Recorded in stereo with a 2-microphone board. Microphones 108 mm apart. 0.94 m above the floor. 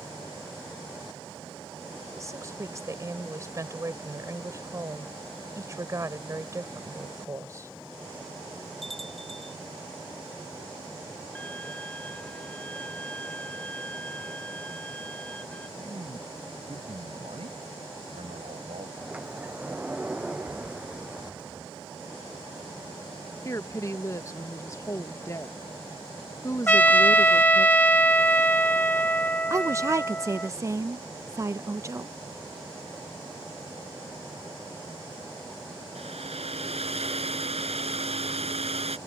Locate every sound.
2.2 s a woman speaking: 30° right (ahead or behind)
8.8 s a bell: 5° left (ahead or behind)
11.3 s a violin: 15° left (ahead or behind)
15.8 s a man speaking: 80° right
19.0 s a sliding door: 15° right (ahead or behind)
23.4 s a woman speaking: 30° left (ahead or behind)
26.7 s a trumpet: 15° left (ahead or behind)
29.5 s a woman speaking: 30° right (ahead or behind)
36.0 s a hair dryer: 85° right